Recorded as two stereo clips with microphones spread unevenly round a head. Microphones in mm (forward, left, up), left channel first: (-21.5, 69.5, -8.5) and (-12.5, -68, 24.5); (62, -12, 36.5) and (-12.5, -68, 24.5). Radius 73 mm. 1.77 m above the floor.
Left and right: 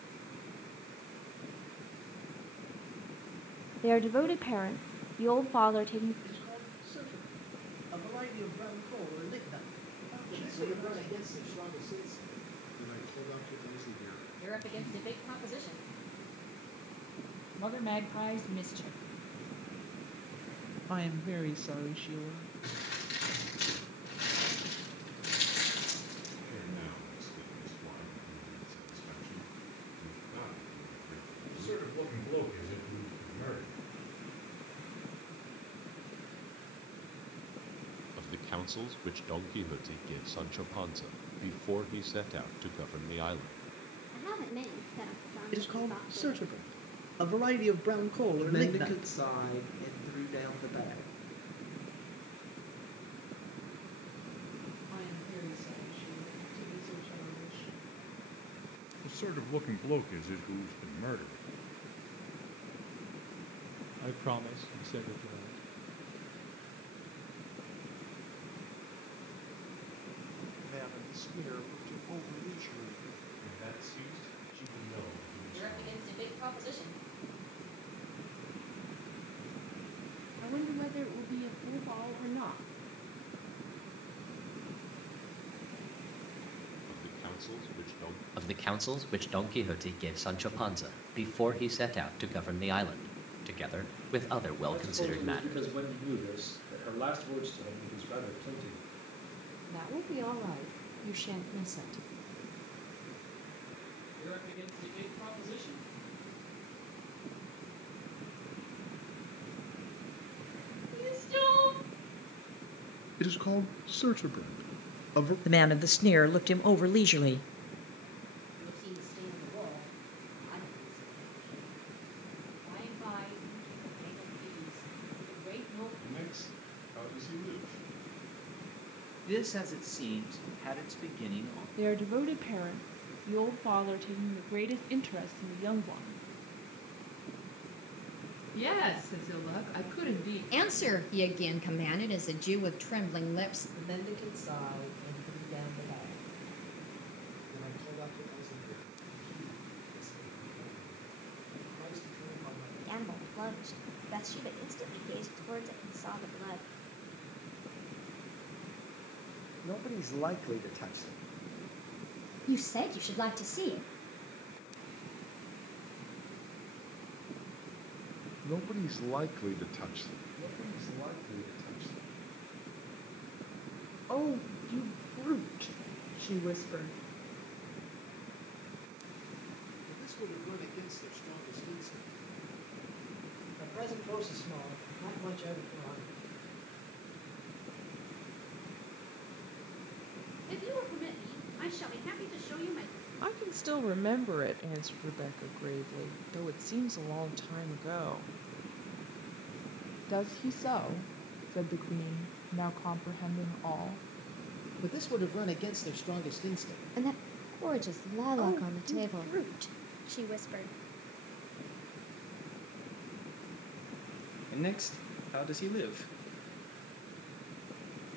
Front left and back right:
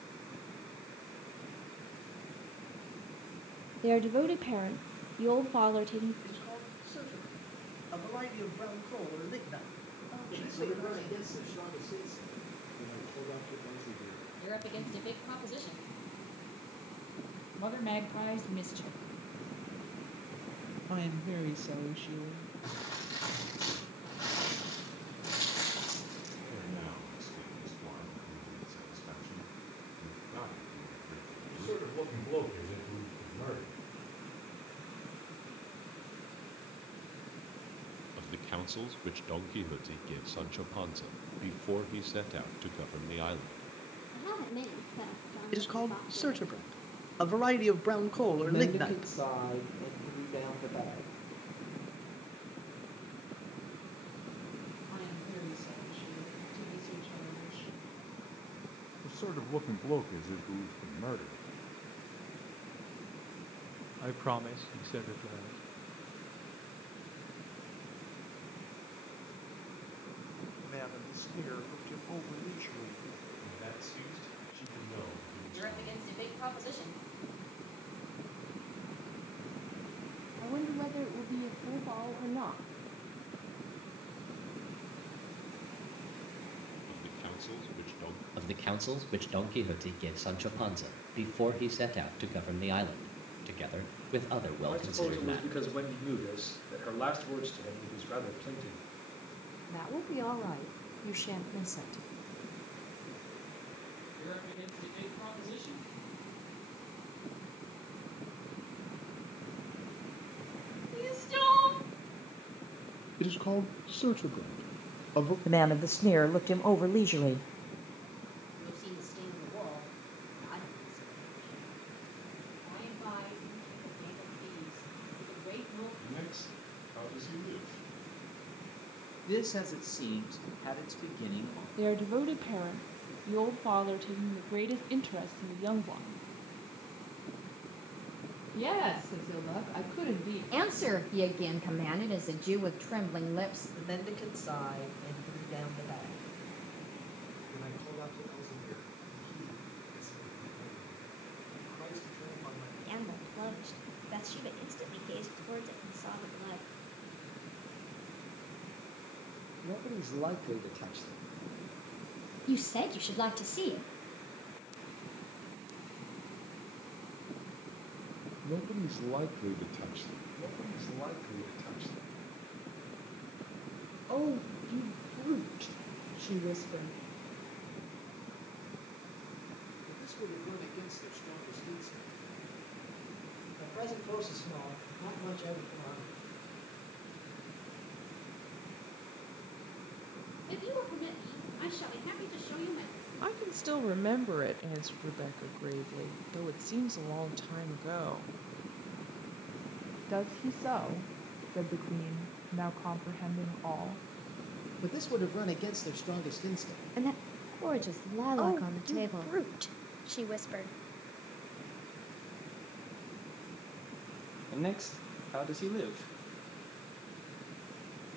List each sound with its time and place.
3.8 s a woman speaking: straight behind, 0.8 m
6.2 s a man speaking: 25° right, 4 m
10.3 s a man speaking: 20° right, 7.5 m
12.8 s a man speaking: 80° left, 1.7 m
14.4 s a woman speaking: 15° left, 2.5 m
17.6 s a woman speaking: 30° left, 1.5 m
20.9 s a woman speaking: 160° right, 0.9 m
22.6 s crumpling: 100° left, 5 m
26.4 s a man speaking: 95° right, 2 m
31.5 s a man speaking: 75° left, 6 m
38.2 s a man speaking: 130° right, 0.7 m
44.1 s a woman speaking: straight ahead, 1.3 m
45.5 s a man speaking: 50° right, 1.3 m
48.4 s a woman speaking: 85° left, 1.8 m
54.9 s a woman speaking: 10° left, 7 m
59.0 s a man speaking: 80° left, 0.8 m
64.0 s a man speaking: 65° right, 0.8 m
70.6 s a man speaking: 25° right, 1.5 m
73.4 s a man speaking: 15° right, 9.5 m
75.5 s a woman speaking: 25° right, 6 m
80.4 s a woman speaking: 95° right, 1.3 m
86.9 s a man speaking: 30° left, 1.3 m
88.4 s a man speaking: 165° right, 1.3 m
94.7 s a man speaking: 35° right, 2.5 m
99.7 s a woman speaking: 20° right, 1.7 m
104.2 s a woman speaking: 10° left, 7.5 m
110.9 s crying: 45° right, 4 m
113.2 s a man speaking: 85° left, 0.7 m
115.5 s a man speaking: 105° left, 0.5 m
118.6 s a woman speaking: 25° right, 4.5 m
122.6 s a woman speaking: straight ahead, 10 m
126.0 s a man speaking: 10° left, 8 m
129.3 s a man speaking: straight ahead, 1.8 m
131.8 s a woman speaking: 110° right, 1.0 m
138.6 s a woman speaking: 100° left, 1.7 m
140.5 s a woman speaking: 135° left, 1.2 m
143.8 s a woman speaking: 45° right, 5 m
147.5 s a man speaking: 25° right, 6.5 m
152.8 s a woman speaking: 150° right, 2.0 m
159.6 s a man speaking: 170° left, 1.3 m
162.5 s a woman speaking: 20° left, 2 m
168.4 s a man speaking: 175° right, 0.9 m
170.3 s a man speaking: 40° right, 3.5 m
174.1 s a woman speaking: straight behind, 1.1 m
179.9 s a man speaking: 50° left, 2 m
183.6 s a man speaking: straight ahead, 5 m
190.5 s a woman speaking: 5° left, 2 m
193.2 s a woman speaking: 115° right, 0.6 m
200.1 s a woman speaking: 140° left, 0.7 m
204.8 s a man speaking: 30° left, 0.9 m
207.0 s a woman speaking: 80° right, 0.8 m
208.4 s a woman speaking: 60° right, 0.8 m
214.5 s a man speaking: 120° left, 1.2 m